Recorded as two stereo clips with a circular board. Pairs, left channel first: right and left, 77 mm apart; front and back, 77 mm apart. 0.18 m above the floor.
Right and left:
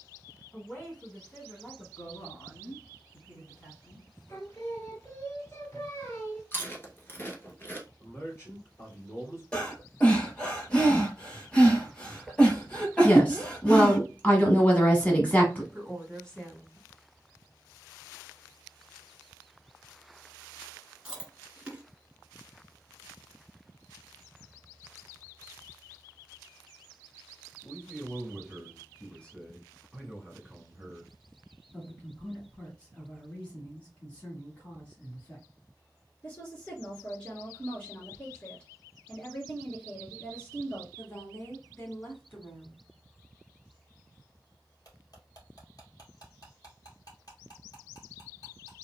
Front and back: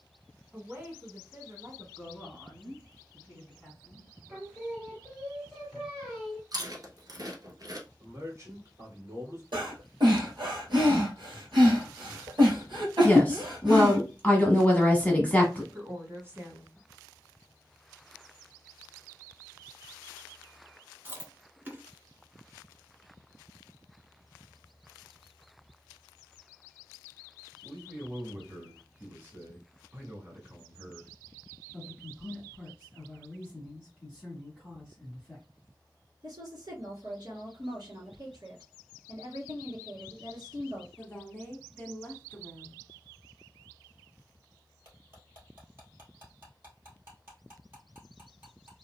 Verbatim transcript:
away from the scissor like a go on, repeated the captain. I'm gonna be surprised. A merchant of enormous power. Yes, well, I don't know whether I said exactly per order of Sam. Leave me alone with her, he would say. I know how to calm her. Of the component parts of our reasonings concerning cause and effect. This was the signal for a general commotion on the Patriot, and everything indicated that a steamboat, the valet, then left the room.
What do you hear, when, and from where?
0.5 s a woman speaking: 140° right, 1.2 m
2.0 s a woman speaking: 105° right, 2 m
4.3 s singing: 100° right, 1.7 m
6.5 s chewing: 145° right, 0.9 m
8.0 s a man speaking: 135° right, 2.5 m
9.5 s breathing: 160° right, 2 m
13.0 s a woman speaking: 45° right, 1.1 m
15.7 s a woman speaking: 155° right, 1.0 m
21.1 s chewing: 155° left, 1.5 m
27.6 s a man speaking: 150° right, 1.4 m
31.7 s a man speaking: 115° right, 1.4 m
36.2 s a woman speaking: 155° right, 2.5 m
41.0 s a woman speaking: 55° right, 1.3 m
44.9 s cutlery clinking: 125° right, 2.5 m